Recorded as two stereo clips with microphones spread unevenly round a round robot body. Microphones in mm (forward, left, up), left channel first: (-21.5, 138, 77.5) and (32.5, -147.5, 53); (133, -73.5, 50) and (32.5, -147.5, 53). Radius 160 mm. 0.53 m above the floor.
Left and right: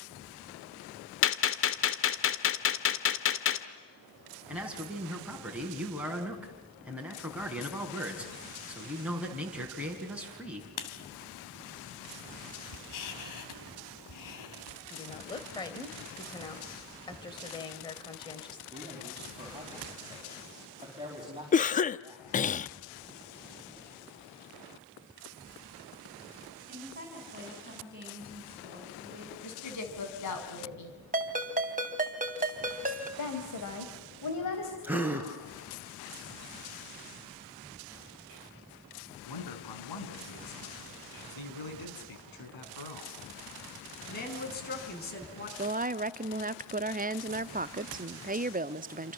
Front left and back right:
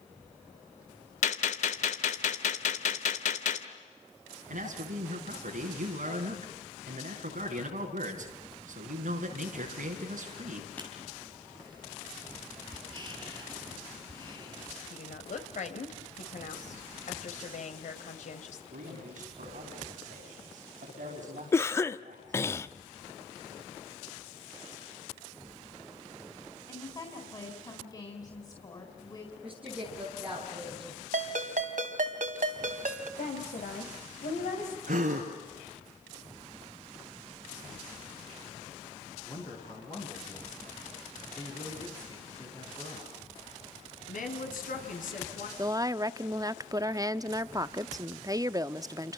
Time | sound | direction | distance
1.2 | a gunshot | 55° left | 1.3 m
4.5 | a man speaking | 165° right | 4.5 m
10.8 | writing | 120° left | 3 m
14.9 | a woman speaking | 25° left | 3 m
18.7 | a man speaking | 155° right | 5 m
21.5 | a cough | 65° left | 0.7 m
26.7 | a woman speaking | 20° right | 4.5 m
29.4 | a woman speaking | 130° left | 5.5 m
31.1 | a ringtone | 145° right | 2.5 m
33.2 | a woman speaking | 70° left | 3.5 m
34.8 | a gasp | 165° right | 3.5 m
39.2 | a man speaking | 110° left | 5.5 m
44.1 | a woman speaking | 40° left | 4.5 m
45.6 | a woman speaking | 100° right | 0.9 m